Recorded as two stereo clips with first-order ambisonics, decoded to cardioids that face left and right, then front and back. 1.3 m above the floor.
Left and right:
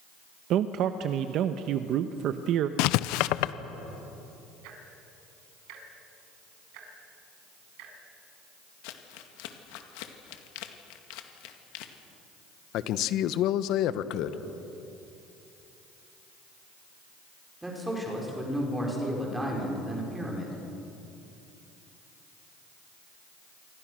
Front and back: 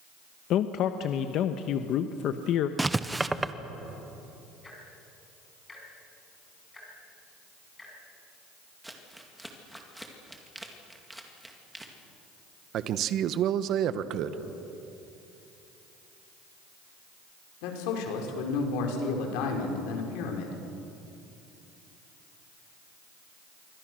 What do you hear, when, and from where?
0.5 s a man speaking: 45° right, 0.8 m
2.8 s writing: 95° left, 0.6 m
4.6 s ticking: 75° right, 3.5 m
8.8 s crumpling: 90° left, 2 m
12.7 s a man speaking: 130° left, 1.0 m
17.6 s a man speaking: 5° right, 5 m